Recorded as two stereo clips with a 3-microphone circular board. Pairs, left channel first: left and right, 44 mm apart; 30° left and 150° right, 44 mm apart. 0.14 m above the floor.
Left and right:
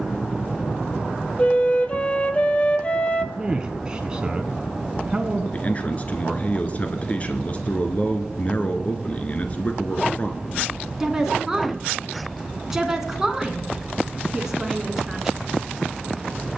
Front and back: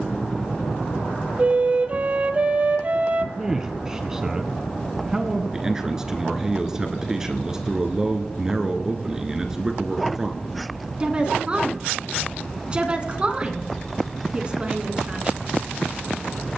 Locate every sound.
1.4 s a flute: 155° left, 0.8 m
3.4 s a man speaking: 105° right, 1.0 m
5.5 s a man speaking: 135° left, 1.6 m
11.0 s a woman speaking: 155° right, 1.3 m